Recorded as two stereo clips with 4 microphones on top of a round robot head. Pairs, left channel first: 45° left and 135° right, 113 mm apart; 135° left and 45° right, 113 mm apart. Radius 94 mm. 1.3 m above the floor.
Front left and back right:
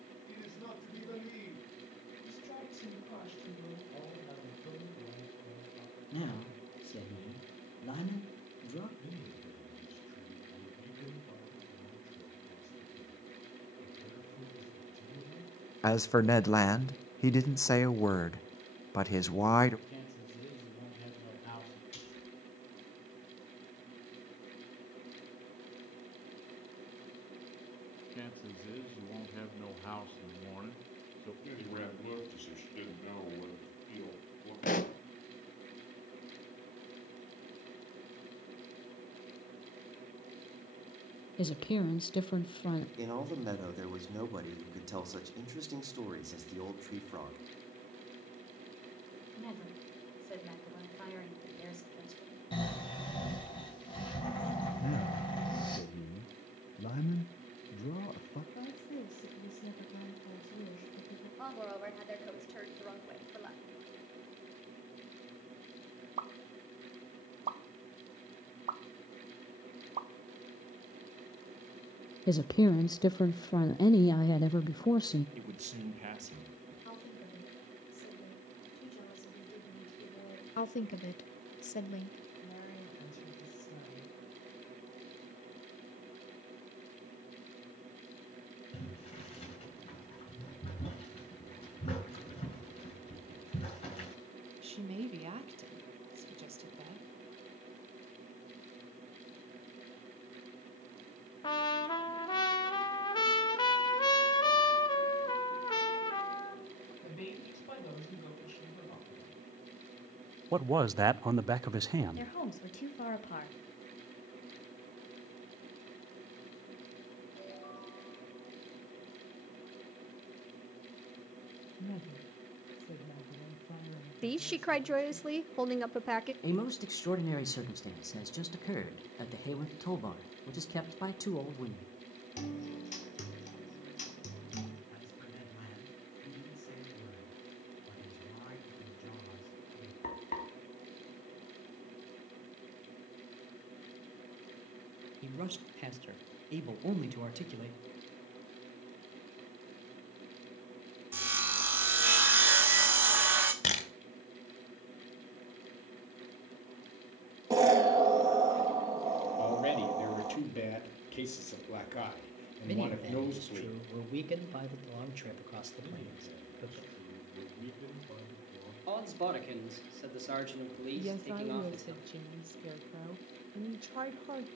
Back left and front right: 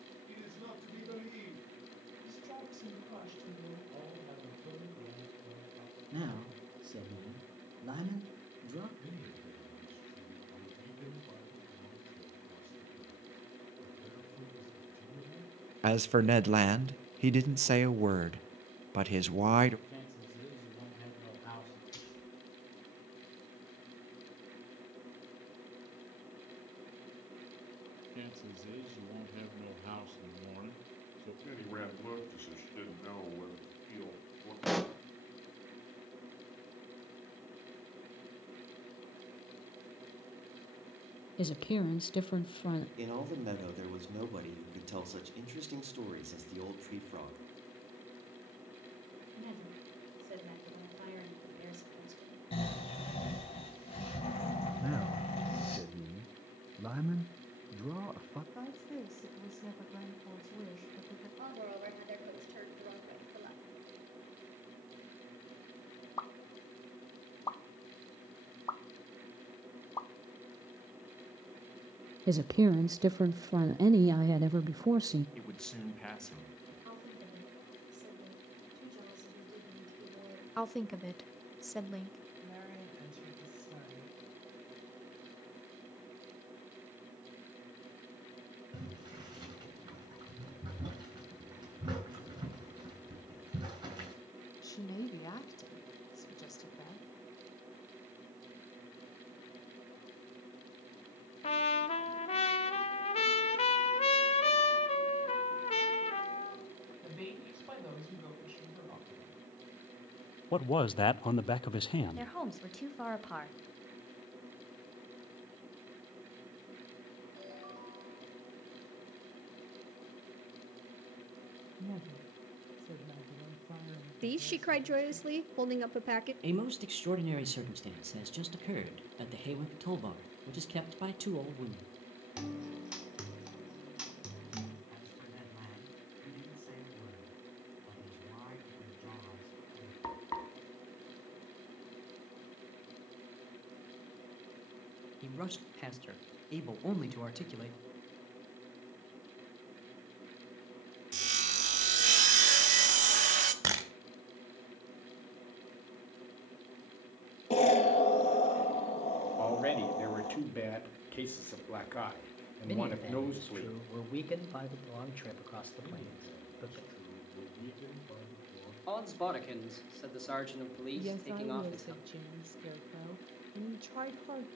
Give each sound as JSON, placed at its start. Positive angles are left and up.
{"t": 0.3, "sound": "a man speaking", "azimuth_deg": -10, "distance_m": 8.0}
{"t": 2.2, "sound": "a woman speaking", "azimuth_deg": 15, "distance_m": 8.5}
{"t": 3.9, "sound": "a man speaking", "azimuth_deg": 0, "distance_m": 6.0}
{"t": 6.1, "sound": "a man speaking", "azimuth_deg": 5, "distance_m": 2.5}
{"t": 9.0, "sound": "a man speaking", "azimuth_deg": 30, "distance_m": 7.5}
{"t": 15.8, "sound": "a man speaking", "azimuth_deg": -20, "distance_m": 0.5}
{"t": 19.9, "sound": "a man speaking", "azimuth_deg": 60, "distance_m": 5.0}
{"t": 21.9, "sound": "a splash", "azimuth_deg": 80, "distance_m": 4.5}
{"t": 28.1, "sound": "a man speaking", "azimuth_deg": -30, "distance_m": 1.4}
{"t": 31.4, "sound": "a man speaking", "azimuth_deg": 65, "distance_m": 3.0}
{"t": 34.6, "sound": "a pop", "azimuth_deg": 45, "distance_m": 0.5}
{"t": 41.4, "sound": "a woman speaking", "azimuth_deg": 90, "distance_m": 0.9}
{"t": 43.0, "sound": "a man speaking", "azimuth_deg": -75, "distance_m": 2.5}
{"t": 49.4, "sound": "a woman speaking", "azimuth_deg": -35, "distance_m": 4.0}
{"t": 52.5, "sound": "snoring", "azimuth_deg": 95, "distance_m": 4.5}
{"t": 54.8, "sound": "a man speaking", "azimuth_deg": 35, "distance_m": 0.6}
{"t": 58.5, "sound": "a woman speaking", "azimuth_deg": 45, "distance_m": 1.8}
{"t": 61.4, "sound": "a woman speaking", "azimuth_deg": -45, "distance_m": 3.0}
{"t": 66.2, "sound": "a pop", "azimuth_deg": -165, "distance_m": 1.1}
{"t": 72.3, "sound": "a woman speaking", "azimuth_deg": 5, "distance_m": 0.5}
{"t": 75.3, "sound": "a man speaking", "azimuth_deg": -140, "distance_m": 2.5}
{"t": 76.8, "sound": "a woman speaking", "azimuth_deg": 10, "distance_m": 8.0}
{"t": 80.6, "sound": "a woman speaking", "azimuth_deg": 45, "distance_m": 0.8}
{"t": 82.4, "sound": "a woman speaking", "azimuth_deg": 35, "distance_m": 6.5}
{"t": 88.7, "sound": "boiling", "azimuth_deg": 10, "distance_m": 9.0}
{"t": 94.6, "sound": "a woman speaking", "azimuth_deg": -165, "distance_m": 2.0}
{"t": 101.4, "sound": "a trumpet", "azimuth_deg": 100, "distance_m": 1.2}
{"t": 107.0, "sound": "a woman speaking", "azimuth_deg": 35, "distance_m": 9.0}
{"t": 110.5, "sound": "a man speaking", "azimuth_deg": 170, "distance_m": 0.6}
{"t": 112.2, "sound": "a woman speaking", "azimuth_deg": 45, "distance_m": 1.6}
{"t": 117.4, "sound": "a ringtone", "azimuth_deg": 15, "distance_m": 9.0}
{"t": 121.8, "sound": "a woman speaking", "azimuth_deg": 10, "distance_m": 1.3}
{"t": 124.2, "sound": "a woman speaking", "azimuth_deg": -50, "distance_m": 0.5}
{"t": 126.4, "sound": "a man speaking", "azimuth_deg": -15, "distance_m": 1.7}
{"t": 132.4, "sound": "a guitar", "azimuth_deg": 35, "distance_m": 3.5}
{"t": 134.9, "sound": "a man speaking", "azimuth_deg": 30, "distance_m": 10.0}
{"t": 140.0, "sound": "frying", "azimuth_deg": 70, "distance_m": 3.0}
{"t": 145.2, "sound": "a man speaking", "azimuth_deg": -140, "distance_m": 2.0}
{"t": 151.1, "sound": "sawing", "azimuth_deg": -60, "distance_m": 1.3}
{"t": 153.6, "sound": "a camera shutter", "azimuth_deg": 20, "distance_m": 1.5}
{"t": 157.5, "sound": "an explosion", "azimuth_deg": 165, "distance_m": 1.9}
{"t": 159.4, "sound": "a man speaking", "azimuth_deg": 60, "distance_m": 3.0}
{"t": 162.7, "sound": "a man speaking", "azimuth_deg": -145, "distance_m": 1.9}
{"t": 165.8, "sound": "a man speaking", "azimuth_deg": -175, "distance_m": 3.0}
{"t": 168.9, "sound": "a man speaking", "azimuth_deg": -140, "distance_m": 3.0}
{"t": 170.9, "sound": "a woman speaking", "azimuth_deg": -90, "distance_m": 1.0}